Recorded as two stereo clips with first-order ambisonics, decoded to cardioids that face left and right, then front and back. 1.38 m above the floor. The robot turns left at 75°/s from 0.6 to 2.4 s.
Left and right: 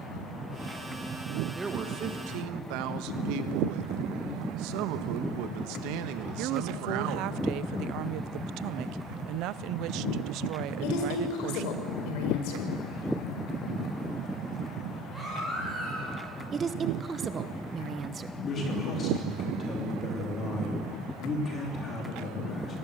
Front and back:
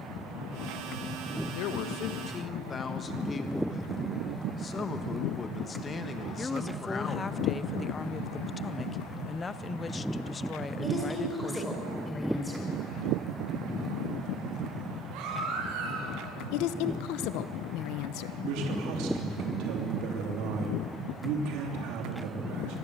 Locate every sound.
1.6 s a man speaking: 5° right, 1.7 m; by 7.3 s 70° right, 1.7 m
6.4 s a woman speaking: 70° right, 0.6 m
10.8 s a woman speaking: 85° left, 4.5 m
15.1 s a baby crying: straight behind, 8 m
16.5 s a woman speaking: 20° right, 1.1 m
18.4 s a man speaking: 150° left, 3 m